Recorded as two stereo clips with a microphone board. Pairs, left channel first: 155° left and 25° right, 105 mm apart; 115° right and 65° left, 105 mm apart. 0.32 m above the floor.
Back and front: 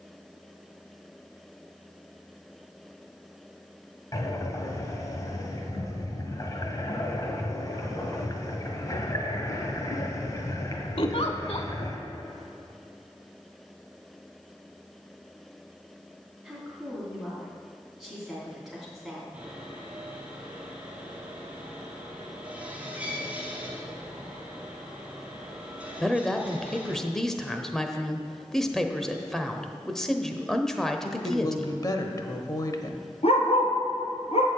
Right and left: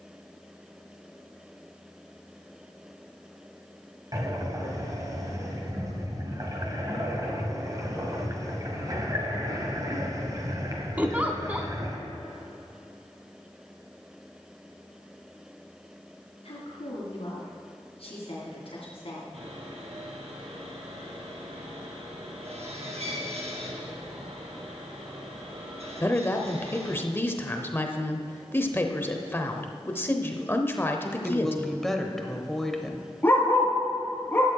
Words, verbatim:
How cruel you are, she said with a touch of sadness. Better that than papers in these times, my friend. These papers, if found, would send you untried to the guillotine. It would be better to avoid him.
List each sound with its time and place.
4.1 s breathing: 110° left, 1.6 m
11.0 s a giggle: 140° left, 0.9 m
16.4 s a woman speaking: 110° right, 3 m
19.3 s sawing: 55° left, 2.5 m
26.0 s a woman speaking: 120° right, 0.9 m
31.2 s a woman speaking: 160° left, 1.1 m
33.2 s a dog barking: 175° left, 2.5 m